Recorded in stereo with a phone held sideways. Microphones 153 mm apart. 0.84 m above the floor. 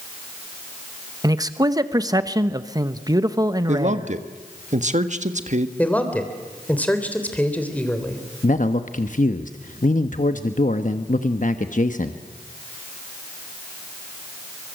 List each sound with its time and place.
1.2 s a man speaking: 25° right (ahead or behind), 1.1 m
3.7 s a man speaking: 50° right (ahead or behind), 1.5 m
5.8 s a man speaking: 10° left (ahead or behind), 3.5 m
8.4 s a man speaking: 55° left (ahead or behind), 1.1 m